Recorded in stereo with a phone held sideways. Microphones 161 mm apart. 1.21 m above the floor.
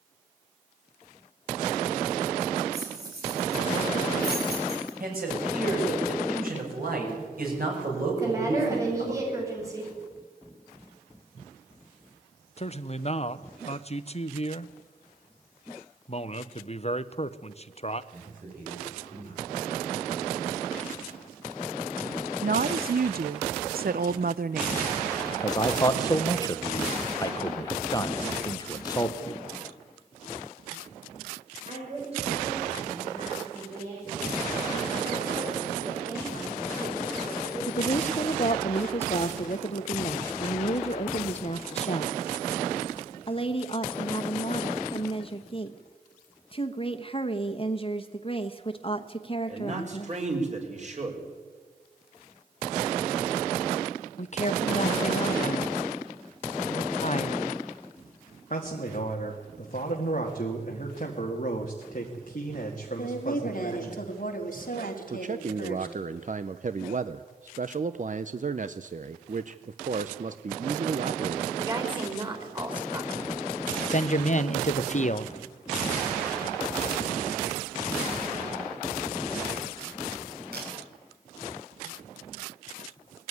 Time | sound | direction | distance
2.7 | keys jangling | 80° right | 5.5 m
5.0 | a man speaking | 65° right (ahead or behind) | 7 m
8.2 | a woman speaking | 20° right (ahead or behind) | 6.5 m
12.6 | a man speaking | 40° left (ahead or behind) | 0.8 m
18.1 | a man speaking | 60° right (ahead or behind) | 8.5 m
22.4 | a woman speaking | 70° right (ahead or behind) | 0.6 m
25.2 | a man speaking | 25° left (ahead or behind) | 0.9 m
31.7 | a woman speaking | 40° right (ahead or behind) | 6 m
37.7 | a woman speaking | 40° left (ahead or behind) | 0.8 m
43.3 | a woman speaking | 35° left (ahead or behind) | 1.0 m
49.5 | a man speaking | 45° right (ahead or behind) | 4 m
54.2 | a woman speaking | 45° left (ahead or behind) | 0.5 m
58.5 | a man speaking | 50° left (ahead or behind) | 2 m
63.0 | a woman speaking | 60° left (ahead or behind) | 3 m
65.1 | a man speaking | 55° right (ahead or behind) | 0.6 m
71.6 | a woman speaking | 30° right (ahead or behind) | 4 m
73.9 | a man speaking | 50° left (ahead or behind) | 0.7 m
80.5 | a camera shutter | 85° right | 7 m